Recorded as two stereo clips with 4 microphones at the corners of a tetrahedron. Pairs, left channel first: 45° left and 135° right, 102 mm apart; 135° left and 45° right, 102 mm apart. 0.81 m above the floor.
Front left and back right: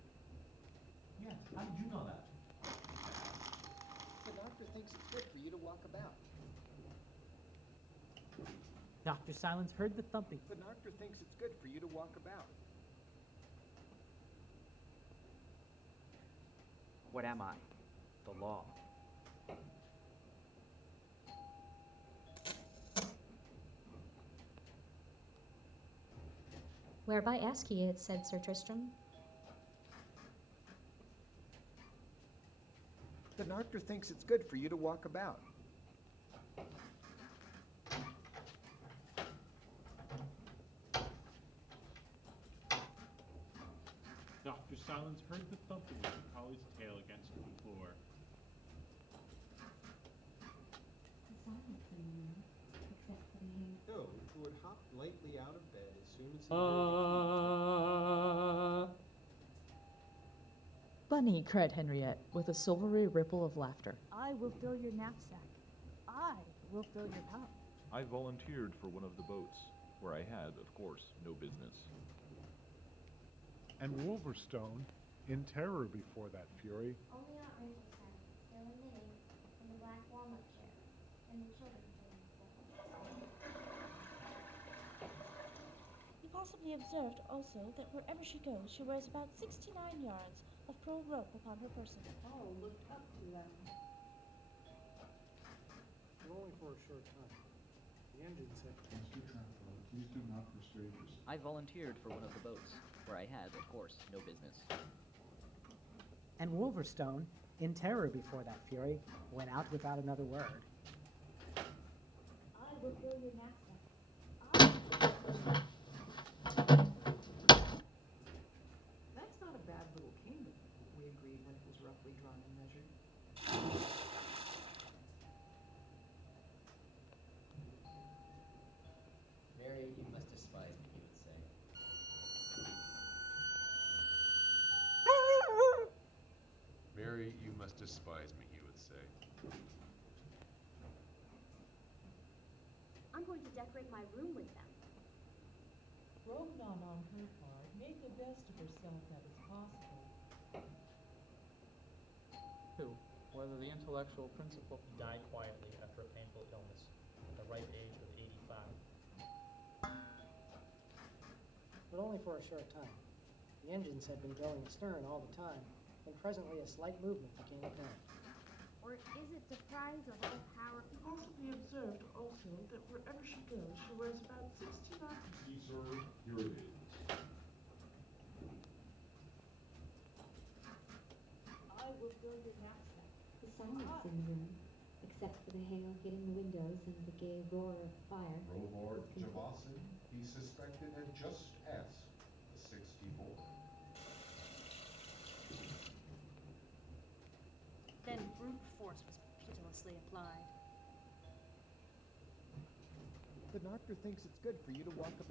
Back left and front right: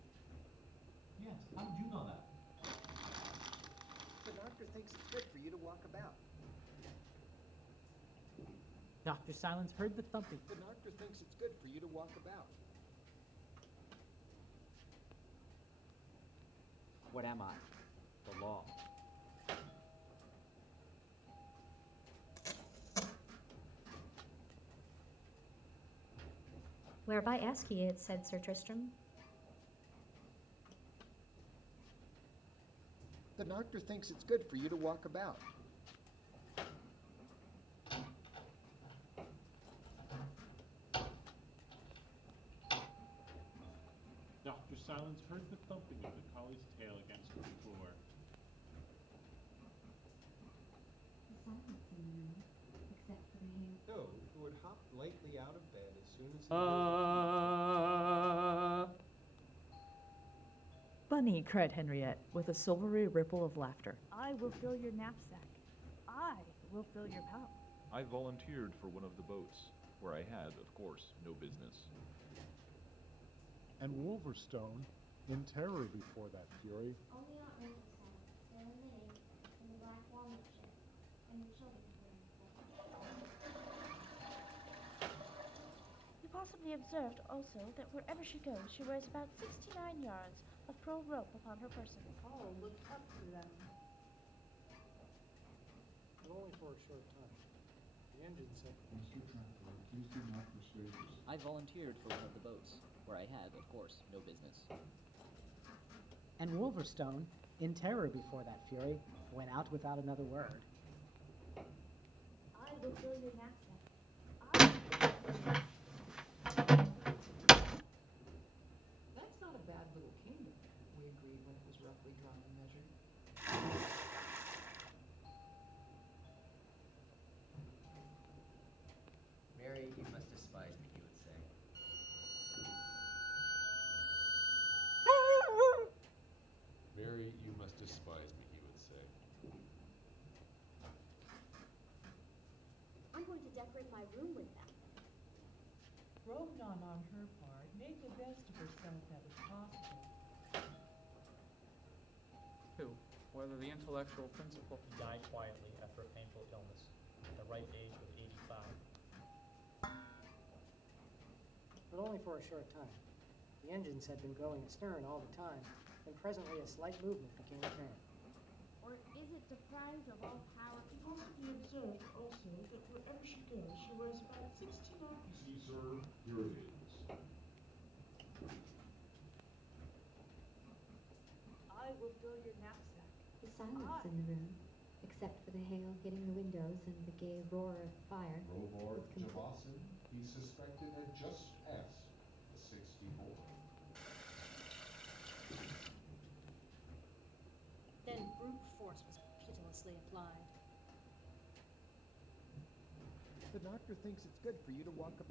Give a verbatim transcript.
Yes, how did you know that? The doctor thinks it's good for you to walk about. Doctor Silence heard the thumping. The doctor thinks it's good for you to walk about. What am I? The law. Whereby ask ye it, said Sir Tristram. The doctor thinks it's good for you to walk about. Doctor Silence heard the thumping of the collie's tail against the floor. Joe, who had hopped lightly out of bed as soon as he uh... Bunny, cried Henriette, with a silvery ripple of laughter. I will fill your knapsack. I will fill your pouch. I volunteered for one of the boats, where I had, of course, no business. And Wolverstone, in terror before that fury, only Aunt Rachel's head, still in knitting, in the black walnut chair, and the children playing together. You possibly observed also that wherever she goes, she wears about sixty-nine yards of pearl rope upon her person. Paul looked up to them. But only for a short time. The engine said, Mister Trafford, please do not frustrate yourself. I volunteered for one of the boats, where I had, of course, no business. And Wolverstone, in terror before that fury, went out without another word. I will fill your knapsack. I... That's not a bad little kingdom, we agreed when it was roughly drawn and measured. Mary, you must despise me, he would say. Mary, you must despise me, he would say. I'm going to decorate my room with them. Grognon, on her part, made the best of herself that was possible. Who, whether the intellectual principle, he died quietly after a painful illness, at the ripe age of eighty-five. But only for a short time. The engines had been going astern all the time, and presently a slight movement became apparent. Or is it deprived of all power? You possibly observed also that wherever she goes, she wears about sixty-nine... You see, sir, here it is. I will fill your knapsack. The silence I... in the room, except for the hail hitting the windows and the gay roar of the fire. Robert Javasin, he suspected, had just passed the sixty-four. Then brute force was pitilessly applied. The doctor thinks it's good for you to walk about.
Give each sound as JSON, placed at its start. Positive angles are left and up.
{"t": 1.2, "sound": "a man speaking", "azimuth_deg": -25, "distance_m": 6.5}
{"t": 2.6, "sound": "crumpling", "azimuth_deg": -80, "distance_m": 1.6}
{"t": 4.3, "sound": "a man speaking", "azimuth_deg": 10, "distance_m": 2.5}
{"t": 9.1, "sound": "a man speaking", "azimuth_deg": -85, "distance_m": 0.9}
{"t": 10.5, "sound": "a man speaking", "azimuth_deg": -25, "distance_m": 1.6}
{"t": 17.1, "sound": "a man speaking", "azimuth_deg": 145, "distance_m": 1.1}
{"t": 22.4, "sound": "tape being pulled", "azimuth_deg": 80, "distance_m": 2.5}
{"t": 27.1, "sound": "a woman speaking", "azimuth_deg": -165, "distance_m": 1.1}
{"t": 33.4, "sound": "a man speaking", "azimuth_deg": -15, "distance_m": 1.1}
{"t": 37.9, "sound": "a door slam", "azimuth_deg": 100, "distance_m": 3.5}
{"t": 44.4, "sound": "a man speaking", "azimuth_deg": -55, "distance_m": 1.8}
{"t": 51.3, "sound": "a woman speaking", "azimuth_deg": 70, "distance_m": 6.0}
{"t": 53.9, "sound": "a man speaking", "azimuth_deg": -5, "distance_m": 3.0}
{"t": 56.5, "sound": "singing", "azimuth_deg": 40, "distance_m": 1.4}
{"t": 61.1, "sound": "a woman speaking", "azimuth_deg": 75, "distance_m": 0.6}
{"t": 64.1, "sound": "a woman speaking", "azimuth_deg": -165, "distance_m": 0.7}
{"t": 67.9, "sound": "a man speaking", "azimuth_deg": 10, "distance_m": 0.7}
{"t": 73.8, "sound": "a man speaking", "azimuth_deg": -60, "distance_m": 0.5}
{"t": 77.1, "sound": "a woman speaking", "azimuth_deg": -60, "distance_m": 6.0}
{"t": 82.7, "sound": "a toilet flushing", "azimuth_deg": -25, "distance_m": 3.5}
{"t": 86.2, "sound": "a woman speaking", "azimuth_deg": -150, "distance_m": 1.0}
{"t": 92.2, "sound": "a woman speaking", "azimuth_deg": 55, "distance_m": 3.0}
{"t": 96.2, "sound": "a man speaking", "azimuth_deg": -70, "distance_m": 2.5}
{"t": 98.9, "sound": "a man speaking", "azimuth_deg": -45, "distance_m": 6.5}
{"t": 101.3, "sound": "a man speaking", "azimuth_deg": -30, "distance_m": 0.9}
{"t": 106.4, "sound": "a man speaking", "azimuth_deg": -80, "distance_m": 0.8}
{"t": 112.5, "sound": "a woman speaking", "azimuth_deg": 45, "distance_m": 3.5}
{"t": 114.5, "sound": "a door slam", "azimuth_deg": 35, "distance_m": 0.7}
{"t": 119.1, "sound": "a woman speaking", "azimuth_deg": -20, "distance_m": 3.5}
{"t": 123.4, "sound": "a splash", "azimuth_deg": -110, "distance_m": 1.6}
{"t": 129.6, "sound": "a man speaking", "azimuth_deg": 35, "distance_m": 5.5}
{"t": 131.8, "sound": "a violin", "azimuth_deg": 175, "distance_m": 0.6}
{"t": 135.1, "sound": "a dog barking", "azimuth_deg": -85, "distance_m": 0.7}
{"t": 136.9, "sound": "a man speaking", "azimuth_deg": 130, "distance_m": 1.7}
{"t": 143.1, "sound": "a woman speaking", "azimuth_deg": -30, "distance_m": 3.0}
{"t": 146.2, "sound": "a woman speaking", "azimuth_deg": 55, "distance_m": 4.0}
{"t": 152.8, "sound": "a man speaking", "azimuth_deg": -130, "distance_m": 1.3}
{"t": 154.9, "sound": "a man speaking", "azimuth_deg": -85, "distance_m": 3.0}
{"t": 159.8, "sound": "dishes clattering", "azimuth_deg": 90, "distance_m": 1.2}
{"t": 161.9, "sound": "a man speaking", "azimuth_deg": -95, "distance_m": 1.8}
{"t": 168.8, "sound": "a woman speaking", "azimuth_deg": 100, "distance_m": 1.7}
{"t": 170.9, "sound": "a woman speaking", "azimuth_deg": 115, "distance_m": 4.0}
{"t": 175.3, "sound": "a man speaking", "azimuth_deg": -15, "distance_m": 6.0}
{"t": 181.7, "sound": "a woman speaking", "azimuth_deg": 45, "distance_m": 2.5}
{"t": 183.4, "sound": "a woman speaking", "azimuth_deg": 45, "distance_m": 2.5}
{"t": 188.4, "sound": "a man speaking", "azimuth_deg": 90, "distance_m": 5.0}
{"t": 193.9, "sound": "a running tap", "azimuth_deg": 50, "distance_m": 2.5}
{"t": 198.1, "sound": "a woman speaking", "azimuth_deg": -35, "distance_m": 2.0}
{"t": 203.5, "sound": "a man speaking", "azimuth_deg": 95, "distance_m": 0.7}